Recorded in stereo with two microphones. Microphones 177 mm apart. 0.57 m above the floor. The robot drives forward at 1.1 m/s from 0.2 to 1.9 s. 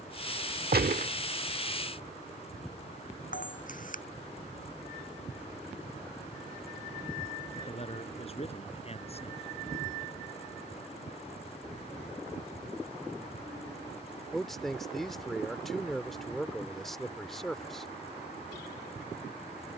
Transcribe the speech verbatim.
The letter was written by Anne Smith. Oates thinks these three are too nervous to work over this slippery surface.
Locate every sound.
0.7 s a gunshot: 65° right (ahead or behind); by 1.1 s 55° right (ahead or behind)
3.3 s a camera shutter: 50° left (ahead or behind)
7.5 s a man speaking: 35° left (ahead or behind)
14.3 s a man speaking: centre (ahead or behind)